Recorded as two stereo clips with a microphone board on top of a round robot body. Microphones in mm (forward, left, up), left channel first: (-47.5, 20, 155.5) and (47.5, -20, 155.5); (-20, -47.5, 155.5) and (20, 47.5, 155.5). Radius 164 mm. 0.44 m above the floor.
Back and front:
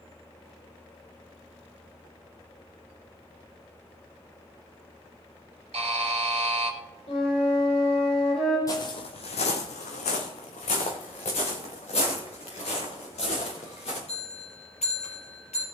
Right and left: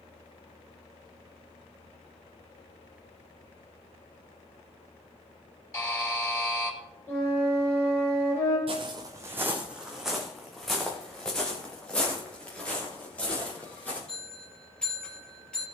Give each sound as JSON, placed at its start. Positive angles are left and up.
{"t": 5.7, "sound": "a buzzer", "azimuth_deg": -50, "distance_m": 2.5}
{"t": 7.1, "sound": "a flute", "azimuth_deg": -175, "distance_m": 6.0}
{"t": 8.7, "sound": "footsteps", "azimuth_deg": 100, "distance_m": 0.8}
{"t": 14.1, "sound": "a bell", "azimuth_deg": 165, "distance_m": 4.5}